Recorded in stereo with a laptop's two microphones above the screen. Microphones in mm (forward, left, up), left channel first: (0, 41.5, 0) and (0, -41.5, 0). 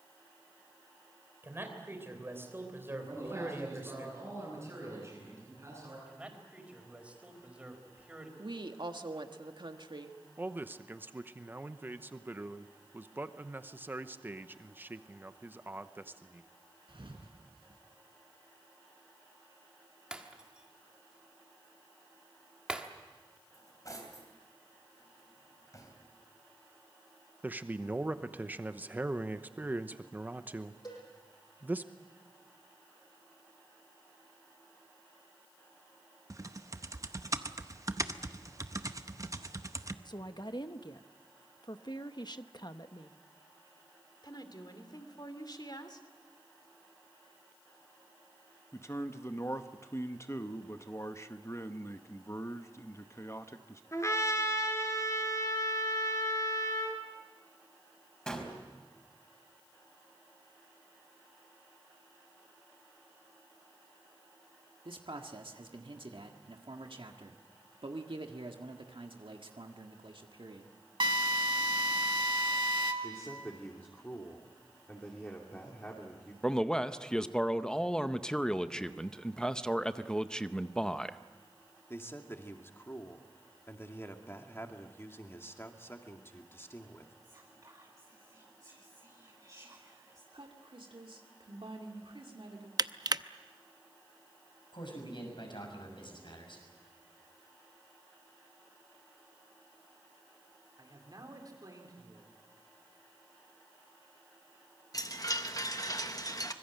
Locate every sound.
1.4 s a man speaking: 25° right (ahead or behind), 3 m
3.1 s a man speaking: 30° right (ahead or behind), 10 m
6.1 s a man speaking: 15° right (ahead or behind), 5 m
8.4 s a woman speaking: 60° right (ahead or behind), 1.7 m
10.4 s a man speaking: 25° right (ahead or behind), 0.8 m
16.9 s a thud: 70° right (ahead or behind), 4 m
20.1 s breaking glass: 10° right (ahead or behind), 1.3 m
23.5 s cutlery clinking: 40° left (ahead or behind), 3 m
27.4 s a man speaking: 20° right (ahead or behind), 0.9 m
30.8 s a cowbell: 50° left (ahead or behind), 7.5 m
36.3 s typing on a keyboard: 40° right (ahead or behind), 0.7 m
40.0 s a woman speaking: 50° left (ahead or behind), 0.8 m
44.2 s a woman speaking: 50° left (ahead or behind), 2.5 m
48.7 s a man speaking: 30° left (ahead or behind), 0.8 m
53.9 s a trumpet: 35° left (ahead or behind), 3 m
58.3 s a gunshot: 10° left (ahead or behind), 5 m
64.8 s a man speaking: 70° right (ahead or behind), 1.6 m
71.0 s a drill: 60° right (ahead or behind), 1.8 m
73.0 s a man speaking: 20° left (ahead or behind), 3 m
76.4 s a man speaking: 5° left (ahead or behind), 0.5 m
81.9 s a man speaking: 25° left (ahead or behind), 2 m
87.2 s whispering: 45° right (ahead or behind), 2 m
90.3 s a woman speaking: 75° right (ahead or behind), 2.0 m
92.8 s crushing: 45° right (ahead or behind), 0.6 m
94.7 s a man speaking: 65° left (ahead or behind), 6.5 m
100.8 s a man speaking: 45° right (ahead or behind), 3.5 m
104.9 s a chime: 40° left (ahead or behind), 1.0 m